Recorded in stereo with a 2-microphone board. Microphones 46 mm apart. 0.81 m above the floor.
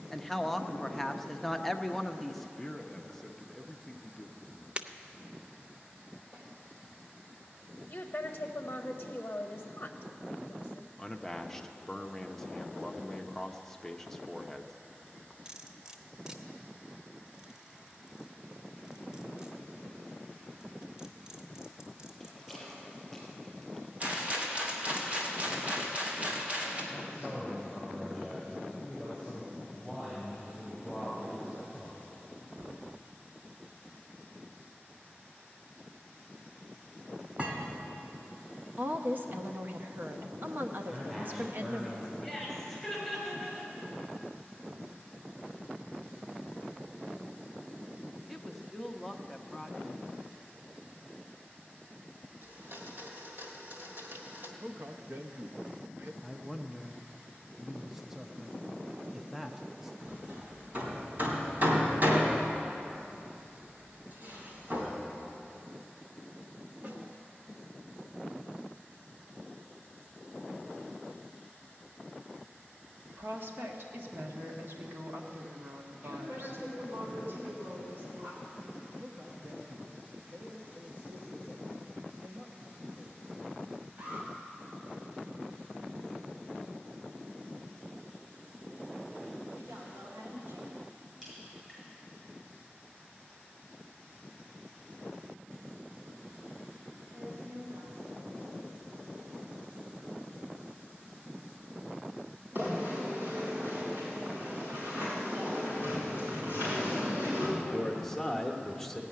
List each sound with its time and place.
0.1 s a man speaking: 5° left (ahead or behind), 0.6 m
2.6 s a man speaking: 10° left (ahead or behind), 0.6 m
4.8 s breaking glass: 30° right (ahead or behind), 0.5 m
6.3 s a snare drum: 55° right (ahead or behind), 2.5 m
7.9 s a woman speaking: 40° left (ahead or behind), 0.7 m
11.0 s a man speaking: 10° left (ahead or behind), 0.7 m
15.4 s cutlery clinking: 20° right (ahead or behind), 0.9 m
22.2 s a rattle: 5° left (ahead or behind), 5 m
24.0 s a rattle: 30° right (ahead or behind), 2.0 m
26.9 s a man speaking: 10° left (ahead or behind), 4 m
32.5 s a whoosh: 65° right (ahead or behind), 5 m
37.4 s a thud: 30° right (ahead or behind), 1.9 m
38.8 s a woman speaking: 45° right (ahead or behind), 0.8 m
40.9 s a man speaking: 5° right (ahead or behind), 2.5 m
42.2 s laughter: 5° left (ahead or behind), 5.5 m
48.3 s a woman speaking: centre (ahead or behind), 0.6 m
52.4 s a blender: 60° right (ahead or behind), 1.6 m
54.6 s a man speaking: 55° right (ahead or behind), 0.8 m
56.2 s a man speaking: 5° right (ahead or behind), 0.5 m
60.0 s hammering: 40° right (ahead or behind), 2.5 m
66.8 s a snare drum: 50° right (ahead or behind), 1.4 m
73.0 s a woman speaking: 60° right (ahead or behind), 1.5 m
76.0 s a woman speaking: 55° right (ahead or behind), 3 m
79.0 s a man speaking: 45° right (ahead or behind), 1.3 m
84.0 s an alarm: 35° right (ahead or behind), 2 m
89.5 s a woman speaking: 60° right (ahead or behind), 4 m
91.2 s a crack: 10° right (ahead or behind), 6 m
97.1 s a woman speaking: 55° right (ahead or behind), 2 m
102.5 s a bird: 45° right (ahead or behind), 5.5 m
107.6 s a man speaking: 10° left (ahead or behind), 0.9 m